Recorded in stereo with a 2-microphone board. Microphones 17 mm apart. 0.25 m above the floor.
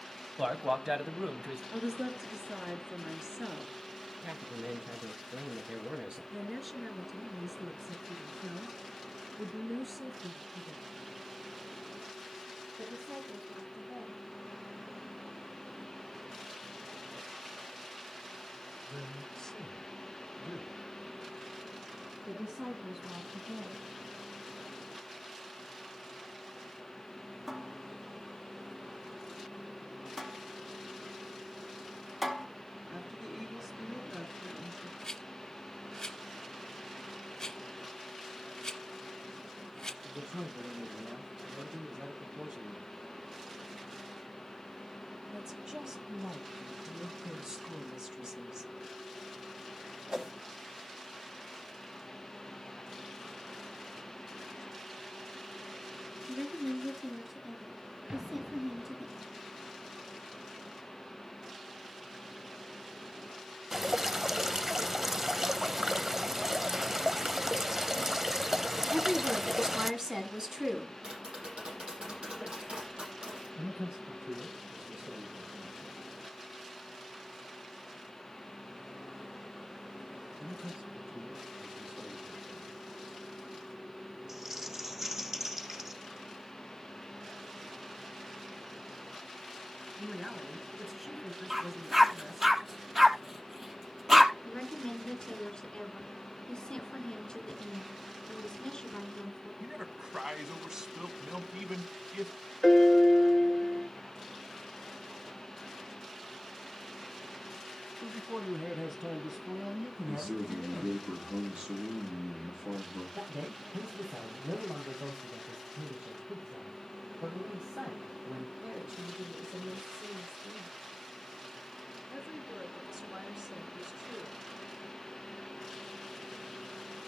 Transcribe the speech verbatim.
Clark walked out of the room to his... I was left to decide for myself. Practical men tried to explain that there were no... Their nationality means the accepted no, would be no safety for them. The disciples walked away. Let's see. Good. The disciples walked away. That's just like local school mistresses. Recommend your dinner to Evan. We sent for him to be. Every word that the choir said was true. In reality, its chief interest was in interest. Recommend the tailor to Evan. He sent for him to the inn and was measured by him for... He never cries over spilt milk, even if... Before your head has time to spoil, you can have it. He said the paper hung serenely in the front row. That day, Prince Without no longer boasted of his temperature pizza, but remained silent when Eric treated it as a most serious thing. Every word that the squire said was true.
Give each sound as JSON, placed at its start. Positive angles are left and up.
{"t": 0.4, "sound": "a man speaking", "side_deg": -25, "distance_m": 1.4}
{"t": 1.7, "sound": "a woman speaking", "side_deg": -45, "distance_m": 4.0}
{"t": 4.2, "sound": "a man speaking", "side_deg": -75, "distance_m": 4.5}
{"t": 6.3, "sound": "a woman speaking", "side_deg": -10, "distance_m": 3.5}
{"t": 12.8, "sound": "a woman speaking", "side_deg": -65, "distance_m": 4.0}
{"t": 18.9, "sound": "a man speaking", "side_deg": 35, "distance_m": 1.3}
{"t": 22.3, "sound": "a woman speaking", "side_deg": -45, "distance_m": 2.5}
{"t": 27.5, "sound": "a cupboard door", "side_deg": -20, "distance_m": 1.5}
{"t": 32.9, "sound": "a woman speaking", "side_deg": -30, "distance_m": 2.5}
{"t": 35.0, "sound": "a rattle", "side_deg": 35, "distance_m": 1.8}
{"t": 40.0, "sound": "a man speaking", "side_deg": -75, "distance_m": 6.5}
{"t": 45.3, "sound": "a woman speaking", "side_deg": -40, "distance_m": 2.0}
{"t": 50.1, "sound": "a whoosh", "side_deg": -35, "distance_m": 1.4}
{"t": 56.3, "sound": "a woman speaking", "side_deg": -15, "distance_m": 3.5}
{"t": 58.1, "sound": "an explosion", "side_deg": -50, "distance_m": 3.0}
{"t": 63.7, "sound": "dripping", "side_deg": -20, "distance_m": 0.5}
{"t": 68.9, "sound": "a woman speaking", "side_deg": -35, "distance_m": 3.0}
{"t": 71.0, "sound": "tapping", "side_deg": -80, "distance_m": 8.5}
{"t": 73.6, "sound": "a man speaking", "side_deg": -75, "distance_m": 7.5}
{"t": 80.4, "sound": "a man speaking", "side_deg": -65, "distance_m": 4.0}
{"t": 84.3, "sound": "crumpling", "side_deg": -25, "distance_m": 3.5}
{"t": 90.0, "sound": "a man speaking", "side_deg": -15, "distance_m": 3.5}
{"t": 91.5, "sound": "a dog barking", "side_deg": -25, "distance_m": 1.9}
{"t": 94.4, "sound": "a woman speaking", "side_deg": 50, "distance_m": 2.0}
{"t": 99.6, "sound": "a man speaking", "side_deg": -40, "distance_m": 1.5}
{"t": 102.6, "sound": "a piano", "side_deg": 25, "distance_m": 1.4}
{"t": 108.0, "sound": "a man speaking", "side_deg": -30, "distance_m": 2.0}
{"t": 110.0, "sound": "a man speaking", "side_deg": -70, "distance_m": 9.5}
{"t": 113.2, "sound": "a man speaking", "side_deg": -80, "distance_m": 6.0}
{"t": 118.6, "sound": "a woman speaking", "side_deg": -70, "distance_m": 7.0}
{"t": 122.1, "sound": "a woman speaking", "side_deg": -30, "distance_m": 3.0}